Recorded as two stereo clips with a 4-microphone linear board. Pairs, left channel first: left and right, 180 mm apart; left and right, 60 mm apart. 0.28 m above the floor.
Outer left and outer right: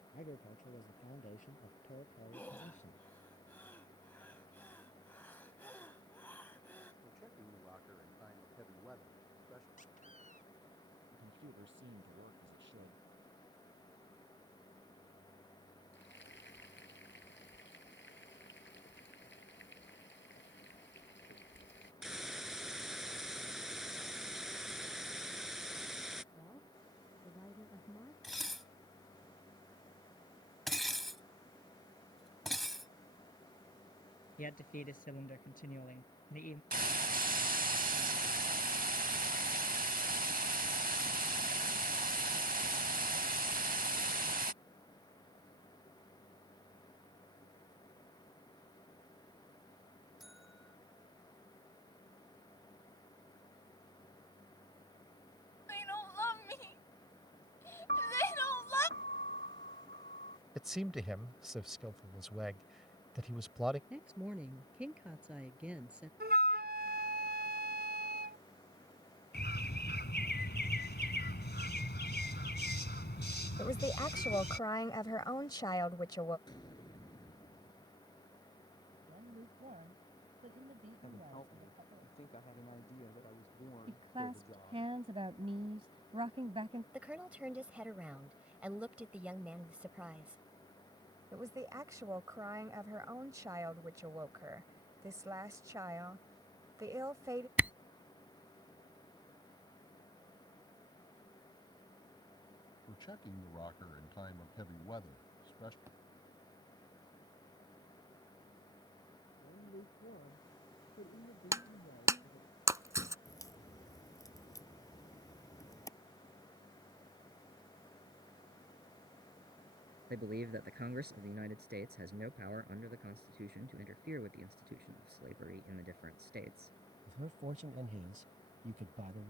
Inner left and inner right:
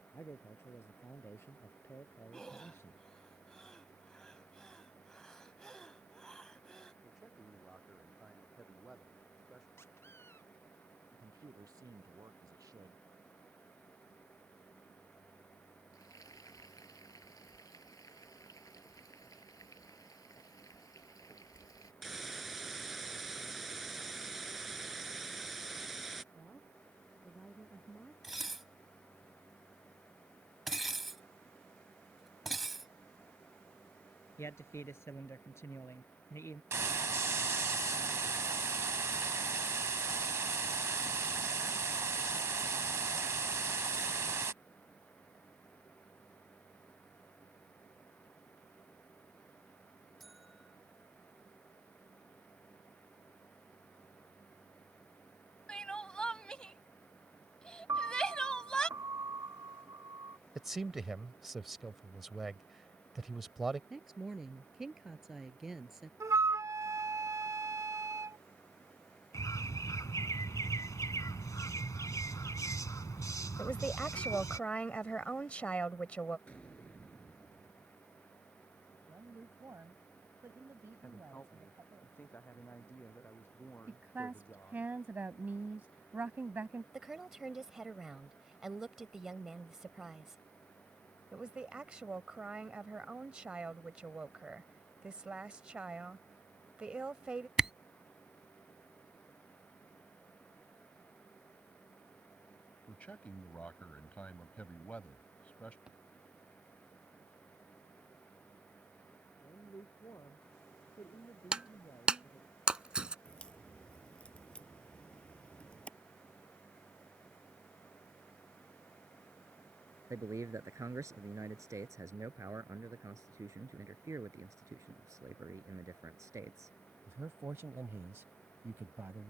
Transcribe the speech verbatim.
Agriculture was the foundation of territorial possession. For checking the rocker in time of heavy weather, especially. The computer seemed to work as it should. Well, the rising of Mars. He had to feed his cylinder continually. And he even They don't love me. They don't love me. It seemed to him, so skillful was Weg, that he was plotting. Next morning, King Katsai again said, It was the actual crying of her own child which awoke. He clasped hands about knees, rocking back and forth. The colonel turned his head around and looked at the young man with surprise. It was the actual crying of her own child which awoke her. This last child, the ill-fated... For checking the rocker in time of heavy weather, especially... They believe that the Congress of the United States has no power under the Constitution to interfere with the institution of slavery in the different states. With her fortune and his, you could buy the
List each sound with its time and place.
0.1 s a man speaking: 45° left (ahead or behind); by 3.0 s 40° left (ahead or behind)
2.3 s breathing: 10° left (ahead or behind)
7.0 s a man speaking: centre (ahead or behind)
9.8 s a squeak: 40° left (ahead or behind)
11.1 s a man speaking: 75° right (ahead or behind)
15.9 s frying: 75° left (ahead or behind)
22.0 s a hiss: centre (ahead or behind)
26.3 s a woman speaking: 10° left (ahead or behind)
28.2 s dishes clattering: centre (ahead or behind)
34.4 s a man speaking: 45° left (ahead or behind)
36.7 s a hiss: 50° right (ahead or behind)
50.2 s a buzzer: centre (ahead or behind)
55.7 s crying: 15° left (ahead or behind)
57.9 s a piano: 70° right (ahead or behind)
60.5 s a man speaking: centre (ahead or behind)
63.9 s a woman speaking: 5° right (ahead or behind)
66.2 s a flute: 60° right (ahead or behind)
69.3 s a bird: 60° left (ahead or behind)
73.6 s a woman speaking: 20° left (ahead or behind)
76.5 s an explosion: 20° left (ahead or behind)
79.1 s a woman speaking: 45° right (ahead or behind)
81.0 s a woman speaking: 35° left (ahead or behind)
83.9 s a woman speaking: 30° right (ahead or behind)
86.9 s a woman speaking: 5° right (ahead or behind)
91.3 s a woman speaking: 15° right (ahead or behind)
97.6 s a camera shutter: 10° right (ahead or behind)
102.9 s a man speaking: 25° left (ahead or behind)
105.9 s a thud: 15° right (ahead or behind)
109.4 s a woman speaking: 70° left (ahead or behind)
111.5 s breaking glass: 15° right (ahead or behind)
113.2 s a crack: 15° left (ahead or behind)
120.1 s a man speaking: 55° right (ahead or behind)
127.1 s a man speaking: 40° right (ahead or behind)